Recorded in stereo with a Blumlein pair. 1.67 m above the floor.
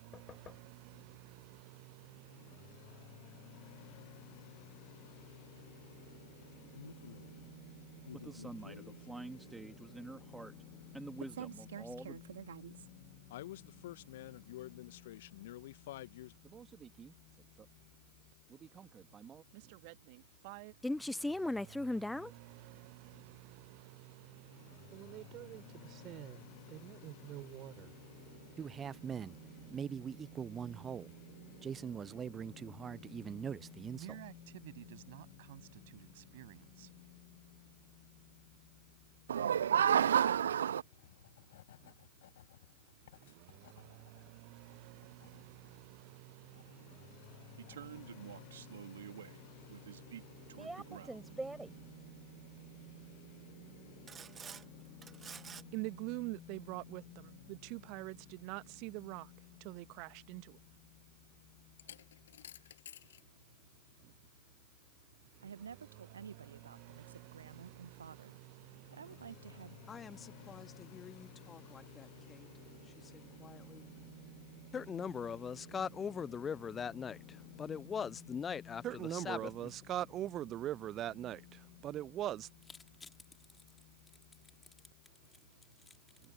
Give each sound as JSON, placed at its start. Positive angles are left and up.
{"t": 0.1, "sound": "knocking", "azimuth_deg": 25}
{"t": 6.7, "sound": "a man speaking", "azimuth_deg": 70}
{"t": 8.1, "sound": "a man speaking", "azimuth_deg": -5}
{"t": 11.2, "sound": "a woman speaking", "azimuth_deg": -65}
{"t": 13.3, "sound": "a man speaking", "azimuth_deg": 55}
{"t": 16.4, "sound": "a man speaking", "azimuth_deg": -20}
{"t": 19.5, "sound": "a woman speaking", "azimuth_deg": -45}
{"t": 20.8, "sound": "a woman speaking", "azimuth_deg": 5}
{"t": 24.9, "sound": "a woman speaking", "azimuth_deg": -35}
{"t": 28.6, "sound": "a man speaking", "azimuth_deg": -20}
{"t": 34.0, "sound": "a man speaking", "azimuth_deg": -55}
{"t": 39.3, "sound": "laughter", "azimuth_deg": -65}
{"t": 40.9, "sound": "writing", "azimuth_deg": 55}
{"t": 47.6, "sound": "a man speaking", "azimuth_deg": -65}
{"t": 50.6, "sound": "a woman speaking", "azimuth_deg": -5}
{"t": 54.1, "sound": "sawing", "azimuth_deg": -20}
{"t": 55.7, "sound": "a woman speaking", "azimuth_deg": -45}
{"t": 61.8, "sound": "a dropped coin", "azimuth_deg": 60}
{"t": 65.4, "sound": "a woman speaking", "azimuth_deg": -70}
{"t": 69.9, "sound": "a woman speaking", "azimuth_deg": 20}
{"t": 74.7, "sound": "a man speaking", "azimuth_deg": 20}
{"t": 78.8, "sound": "a man speaking", "azimuth_deg": -30}
{"t": 82.6, "sound": "crushing", "azimuth_deg": 10}